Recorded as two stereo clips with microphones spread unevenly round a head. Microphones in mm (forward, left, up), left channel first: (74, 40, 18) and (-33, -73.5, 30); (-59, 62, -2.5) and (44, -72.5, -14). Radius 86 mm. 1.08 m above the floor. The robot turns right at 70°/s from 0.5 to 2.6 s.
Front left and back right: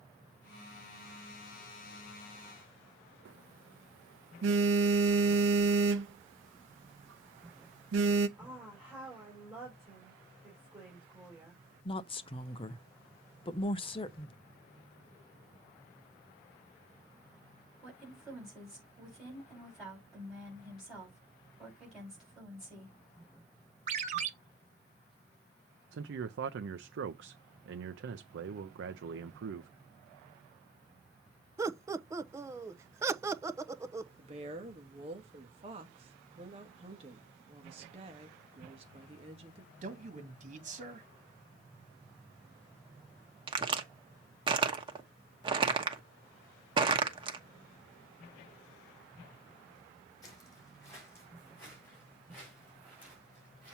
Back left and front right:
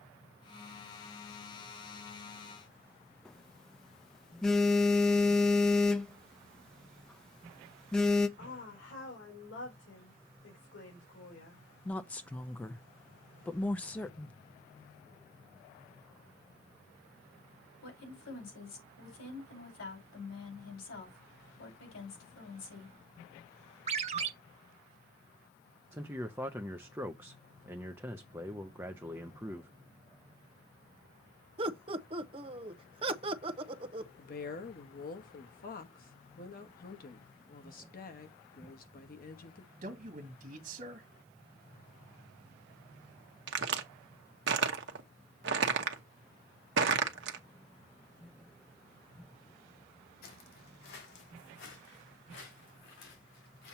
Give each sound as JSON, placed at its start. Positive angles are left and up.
{"t": 3.2, "sound": "a phone buzzing", "azimuth_deg": -145, "distance_m": 0.6}
{"t": 8.4, "sound": "a woman speaking", "azimuth_deg": 145, "distance_m": 3.0}
{"t": 11.8, "sound": "a woman speaking", "azimuth_deg": 45, "distance_m": 0.6}
{"t": 17.8, "sound": "a woman speaking", "azimuth_deg": 140, "distance_m": 5.0}
{"t": 23.9, "sound": "a ringtone", "azimuth_deg": -100, "distance_m": 0.8}
{"t": 25.9, "sound": "a man speaking", "azimuth_deg": -130, "distance_m": 0.5}
{"t": 31.6, "sound": "laughter", "azimuth_deg": -70, "distance_m": 0.7}
{"t": 34.2, "sound": "a woman speaking", "azimuth_deg": 170, "distance_m": 1.1}
{"t": 39.8, "sound": "a man speaking", "azimuth_deg": -95, "distance_m": 1.8}
{"t": 43.5, "sound": "a crack", "azimuth_deg": -70, "distance_m": 1.0}
{"t": 50.2, "sound": "footsteps", "azimuth_deg": 120, "distance_m": 2.0}